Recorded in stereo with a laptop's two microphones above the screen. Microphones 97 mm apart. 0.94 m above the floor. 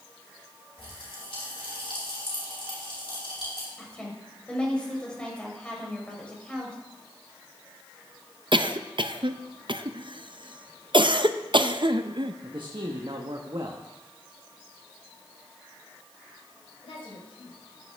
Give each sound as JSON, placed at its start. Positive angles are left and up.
{"t": 0.8, "sound": "a pop", "side_deg": 65, "distance_m": 4.5}
{"t": 3.8, "sound": "a woman speaking", "side_deg": 10, "distance_m": 4.0}
{"t": 8.5, "sound": "a cough", "side_deg": -55, "distance_m": 0.6}
{"t": 12.4, "sound": "a man speaking", "side_deg": -55, "distance_m": 1.0}
{"t": 16.8, "sound": "a woman speaking", "side_deg": 75, "distance_m": 4.0}